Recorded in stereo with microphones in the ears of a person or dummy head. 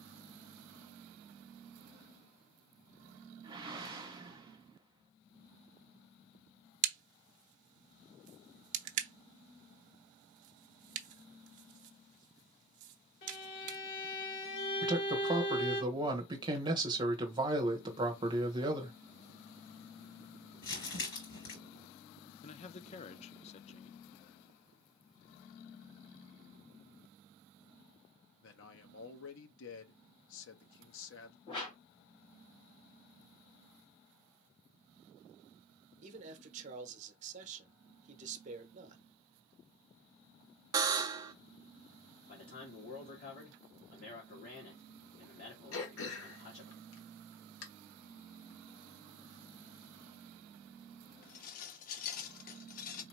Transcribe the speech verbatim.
To protect the property of the one, it became necessary to violate the property of the other. Can I have the carriage? Said Jane. Then I am already dead, said the king sadly. Even after Charles's accession, he despaired not. By the time the world recovered, America ran it, and the medical records were untouchable.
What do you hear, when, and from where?
3.4 s a whoosh: 25° right (ahead or behind), 1.4 m
6.8 s a crack: 45° right (ahead or behind), 0.7 m
13.2 s a violin: 65° left (ahead or behind), 3 m
14.8 s a man speaking: 25° right (ahead or behind), 1.1 m
20.6 s crumpling: 65° left (ahead or behind), 3 m
22.4 s a man speaking: 35° left (ahead or behind), 0.5 m
28.4 s a man speaking: 75° left (ahead or behind), 1.0 m
31.5 s a whoosh: 35° left (ahead or behind), 1.3 m
36.0 s a man speaking: 40° right (ahead or behind), 0.9 m
40.7 s a buzzer: 20° right (ahead or behind), 0.5 m
42.3 s a man speaking: 50° left (ahead or behind), 1.8 m
45.7 s throat clearing: 70° left (ahead or behind), 1.5 m
51.2 s dishes clattering: 50° left (ahead or behind), 0.9 m